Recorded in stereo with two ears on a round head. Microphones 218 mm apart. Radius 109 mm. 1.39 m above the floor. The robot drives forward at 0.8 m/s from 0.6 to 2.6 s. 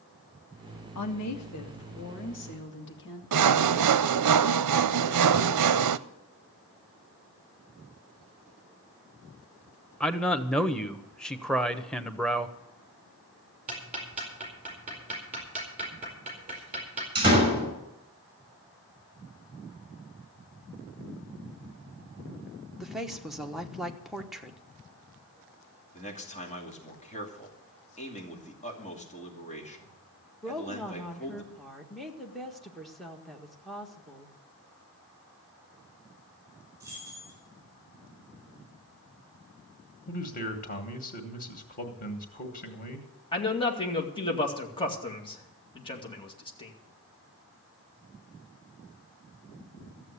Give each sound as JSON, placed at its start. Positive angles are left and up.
{"t": 0.9, "sound": "a woman speaking", "side_deg": 85, "distance_m": 1.7}
{"t": 3.3, "sound": "sawing", "side_deg": -85, "distance_m": 0.5}
{"t": 10.0, "sound": "a man speaking", "side_deg": 5, "distance_m": 0.8}
{"t": 13.7, "sound": "ticking", "side_deg": -30, "distance_m": 4.5}
{"t": 17.1, "sound": "a door slam", "side_deg": -20, "distance_m": 5.0}
{"t": 22.8, "sound": "a woman speaking", "side_deg": 0, "distance_m": 1.1}
{"t": 25.9, "sound": "a man speaking", "side_deg": 30, "distance_m": 2.5}
{"t": 30.4, "sound": "a woman speaking", "side_deg": 0, "distance_m": 1.7}
{"t": 36.8, "sound": "keys jangling", "side_deg": -15, "distance_m": 8.0}
{"t": 40.1, "sound": "a man speaking", "side_deg": 40, "distance_m": 1.5}
{"t": 43.3, "sound": "a man speaking", "side_deg": 20, "distance_m": 2.0}